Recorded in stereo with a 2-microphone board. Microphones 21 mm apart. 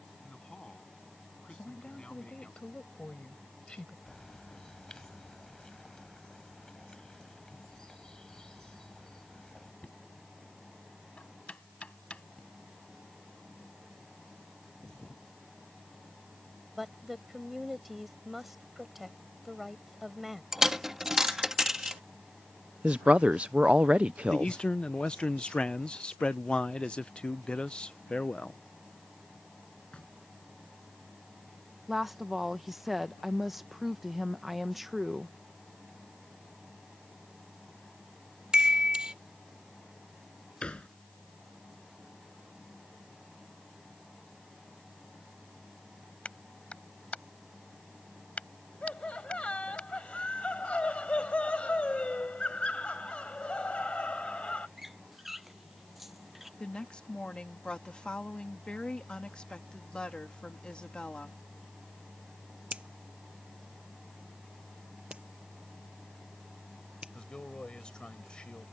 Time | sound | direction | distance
0.2 | a man speaking | 40° left (ahead or behind) | ?
1.6 | a woman speaking | 50° left (ahead or behind) | ?
4.0 | a bird | 35° left (ahead or behind) | ?
9.8 | knocking | 85° left | ?
14.8 | a thud | 40° left (ahead or behind) | ?
16.8 | a woman speaking | 5° right (ahead or behind) | ?
20.5 | a dropped coin | 20° right (ahead or behind) | ?
22.8 | a woman speaking | 90° right | ?
24.3 | a man speaking | 50° left (ahead or behind) | ?
29.9 | knocking | 80° left | ?
31.9 | a woman speaking | 10° right (ahead or behind) | ?
38.5 | a chime | 40° right (ahead or behind) | ?
40.6 | a thud | 60° left (ahead or behind) | ?
46.2 | a clap | 85° left | ?
48.8 | laughter | 70° left (ahead or behind) | ?
54.8 | a squeak | 10° right (ahead or behind) | ?
56.6 | a woman speaking | 55° left (ahead or behind) | ?
62.7 | a finger snap | 75° right (ahead or behind) | ?
67.1 | a man speaking | 50° left (ahead or behind) | ?